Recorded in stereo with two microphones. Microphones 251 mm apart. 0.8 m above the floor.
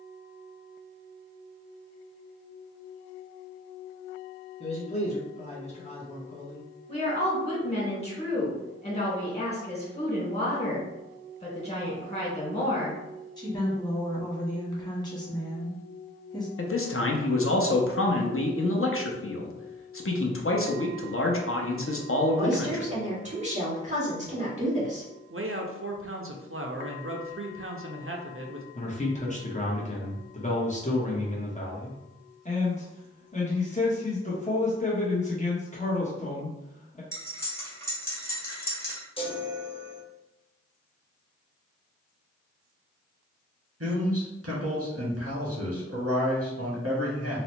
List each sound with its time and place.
4.6 s a man speaking: 25° left (ahead or behind), 0.8 m
6.9 s a woman speaking: 25° left (ahead or behind), 1.4 m
13.4 s a woman speaking: 15° left (ahead or behind), 1.1 m
16.6 s a man speaking: 60° left (ahead or behind), 0.6 m
22.4 s a woman speaking: 30° right (ahead or behind), 1.5 m
25.3 s a man speaking: 55° right (ahead or behind), 0.6 m
28.8 s a man speaking: 30° left (ahead or behind), 0.7 m
32.5 s a man speaking: 30° left (ahead or behind), 0.9 m
37.1 s cutlery clinking: 10° left (ahead or behind), 1.0 m
39.2 s a chime: 20° left (ahead or behind), 0.5 m
43.8 s a man speaking: 65° right (ahead or behind), 1.2 m